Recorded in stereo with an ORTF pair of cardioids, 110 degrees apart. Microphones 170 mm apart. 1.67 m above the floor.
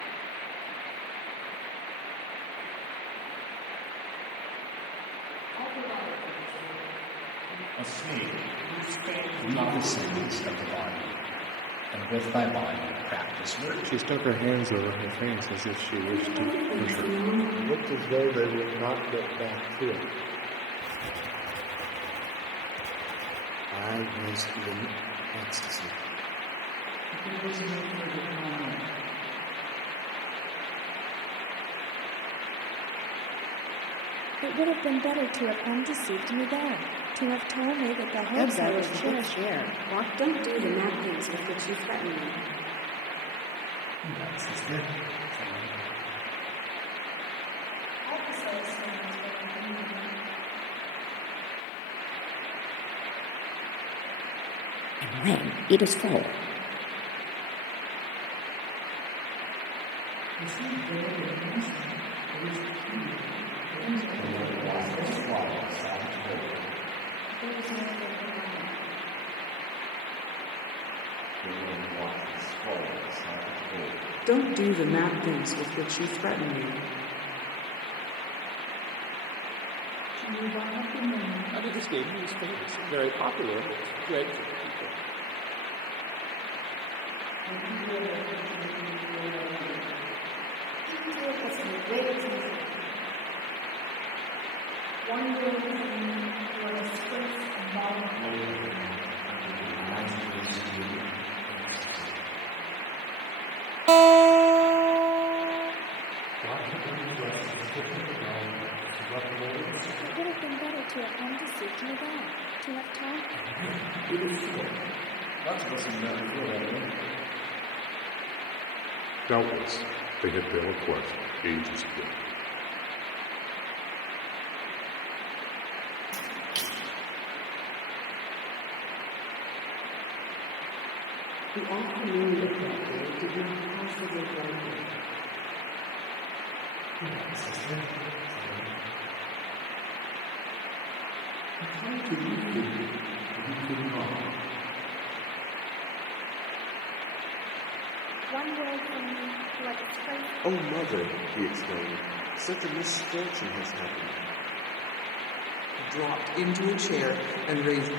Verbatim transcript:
A snake whose fame not the sins of the body, and with thy body practice virtue. She stuck her hands over her face as if she wished to push her. It looked as though they would not get back to it. I was in ecstasy. There was no further comment. It would have been better to have undeceived me there, to have told me that the hopes I would cherish here. Well, don't do the mad things with which you threaten me. That's sister. I have to say the same thing. And when it is full. Don't do the mad things with which you threaten me. I think this game is famous, very popular. It's great for people. One day you are a strength and knowledge. It would have been better to have undeceived me there, to have told me. It is true. That's what's in that before. Doubtless, they had been a quest ages ago. The afternoon of that day did not possibly go away. How could you think that you could not? One word from me, like a straight... Oh, Mother, he exclaimed, such a misfortune has happened. He dropped into a chair and raised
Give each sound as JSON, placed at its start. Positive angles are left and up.
{"t": 5.6, "sound": "a woman speaking", "azimuth_deg": 65, "distance_m": 3.0}
{"t": 7.8, "sound": "a man speaking", "azimuth_deg": -60, "distance_m": 2.5}
{"t": 9.4, "sound": "a man speaking", "azimuth_deg": 5, "distance_m": 2.5}
{"t": 13.8, "sound": "a man speaking", "azimuth_deg": -50, "distance_m": 0.6}
{"t": 16.1, "sound": "a woman speaking", "azimuth_deg": -40, "distance_m": 5.5}
{"t": 17.6, "sound": "a man speaking", "azimuth_deg": -20, "distance_m": 1.0}
{"t": 20.8, "sound": "writing", "azimuth_deg": -45, "distance_m": 0.6}
{"t": 23.7, "sound": "a man speaking", "azimuth_deg": -20, "distance_m": 0.8}
{"t": 27.1, "sound": "a woman speaking", "azimuth_deg": -10, "distance_m": 3.0}
{"t": 34.4, "sound": "a woman speaking", "azimuth_deg": -50, "distance_m": 0.5}
{"t": 38.4, "sound": "a woman speaking", "azimuth_deg": 45, "distance_m": 0.8}
{"t": 40.2, "sound": "a woman speaking", "azimuth_deg": -50, "distance_m": 1.4}
{"t": 44.0, "sound": "a man speaking", "azimuth_deg": -20, "distance_m": 2.5}
{"t": 48.0, "sound": "a woman speaking", "azimuth_deg": 65, "distance_m": 3.5}
{"t": 55.0, "sound": "a woman speaking", "azimuth_deg": 45, "distance_m": 0.5}
{"t": 60.4, "sound": "a man speaking", "azimuth_deg": -55, "distance_m": 4.5}
{"t": 64.2, "sound": "a man speaking", "azimuth_deg": -60, "distance_m": 2.5}
{"t": 67.3, "sound": "a woman speaking", "azimuth_deg": 50, "distance_m": 2.5}
{"t": 71.4, "sound": "a man speaking", "azimuth_deg": -25, "distance_m": 2.5}
{"t": 74.3, "sound": "a woman speaking", "azimuth_deg": 55, "distance_m": 1.2}
{"t": 80.2, "sound": "a woman speaking", "azimuth_deg": 40, "distance_m": 1.1}
{"t": 81.5, "sound": "a woman speaking", "azimuth_deg": -30, "distance_m": 0.6}
{"t": 87.5, "sound": "a woman speaking", "azimuth_deg": 25, "distance_m": 3.0}
{"t": 90.9, "sound": "a woman speaking", "azimuth_deg": -20, "distance_m": 5.5}
{"t": 95.0, "sound": "a woman speaking", "azimuth_deg": -40, "distance_m": 3.0}
{"t": 98.1, "sound": "a man speaking", "azimuth_deg": -45, "distance_m": 4.5}
{"t": 99.8, "sound": "a man speaking", "azimuth_deg": 10, "distance_m": 4.0}
{"t": 103.9, "sound": "a guitar", "azimuth_deg": -40, "distance_m": 0.6}
{"t": 106.4, "sound": "a man speaking", "azimuth_deg": 10, "distance_m": 4.0}
{"t": 110.0, "sound": "a woman speaking", "azimuth_deg": 25, "distance_m": 0.7}
{"t": 113.3, "sound": "a woman speaking", "azimuth_deg": -15, "distance_m": 1.8}
{"t": 115.4, "sound": "a man speaking", "azimuth_deg": 30, "distance_m": 2.5}
{"t": 119.3, "sound": "a man speaking", "azimuth_deg": 65, "distance_m": 0.9}
{"t": 126.1, "sound": "a splash", "azimuth_deg": -25, "distance_m": 1.6}
{"t": 131.6, "sound": "a woman speaking", "azimuth_deg": 35, "distance_m": 1.8}
{"t": 137.0, "sound": "a man speaking", "azimuth_deg": 45, "distance_m": 4.0}
{"t": 141.6, "sound": "a man speaking", "azimuth_deg": -15, "distance_m": 4.0}
{"t": 148.3, "sound": "a woman speaking", "azimuth_deg": -5, "distance_m": 0.9}
{"t": 150.4, "sound": "a man speaking", "azimuth_deg": 20, "distance_m": 1.2}
{"t": 155.8, "sound": "a woman speaking", "azimuth_deg": 70, "distance_m": 1.2}